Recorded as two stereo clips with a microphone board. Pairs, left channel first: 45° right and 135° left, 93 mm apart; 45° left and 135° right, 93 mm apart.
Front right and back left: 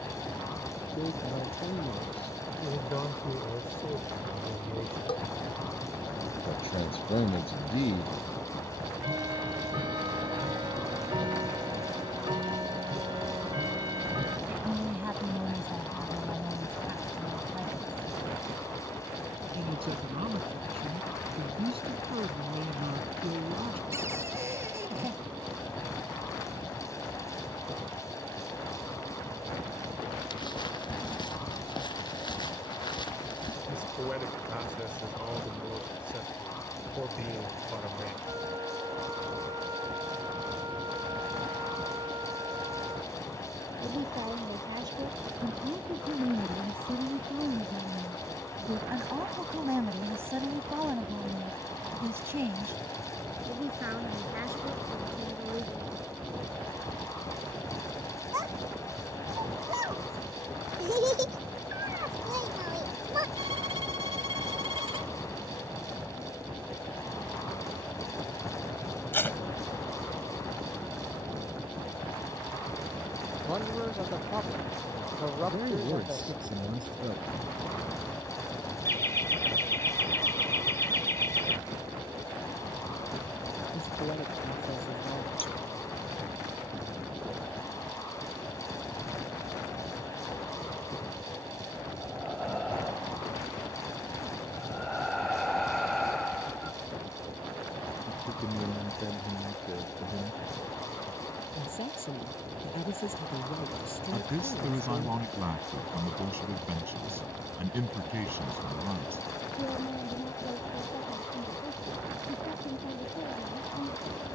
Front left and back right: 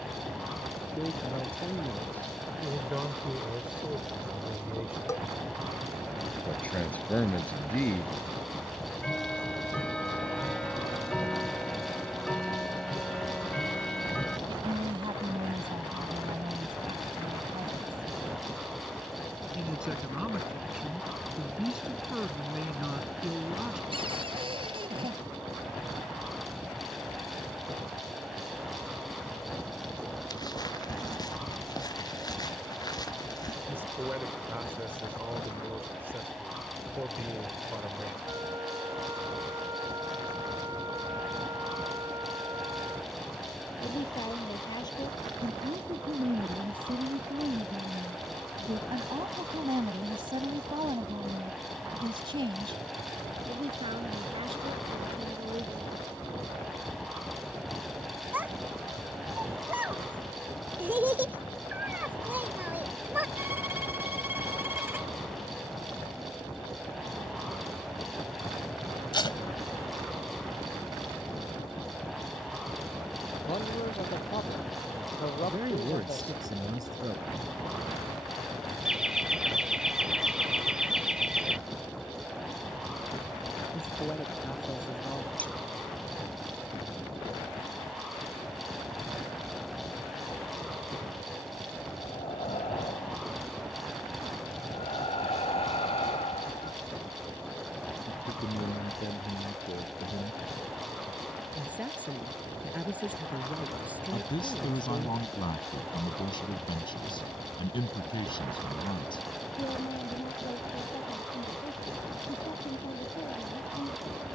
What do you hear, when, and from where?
0.9 s a man speaking: 30° right
2.6 s a man speaking: 70° right
5.1 s a bell: 15° right
6.5 s a man speaking: 30° right
8.7 s ticking: 125° left
14.5 s a woman speaking: 160° right
19.5 s a man speaking: 145° left
23.9 s a cupboard door: 160° right
30.3 s footsteps: 5° right
33.7 s a man speaking: 165° right
38.2 s a flute: straight behind
43.8 s a man speaking: 90° left
45.4 s a woman speaking: 160° right
48.9 s a woman speaking: 160° right
53.5 s a man speaking: 160° right
58.3 s a child speaking: 160° left
63.4 s a violin: 160° left
69.1 s tape being pulled: 20° left
73.5 s a man speaking: 55° left
75.4 s a man speaking: 175° left
78.8 s laughter: 60° right
83.7 s a man speaking: 25° right
85.4 s scissors: 35° right
92.0 s breathing: 45° left
98.1 s a man speaking: 40° left
101.5 s a woman speaking: 60° right
104.1 s a man speaking: 70° left
109.6 s a woman speaking: straight ahead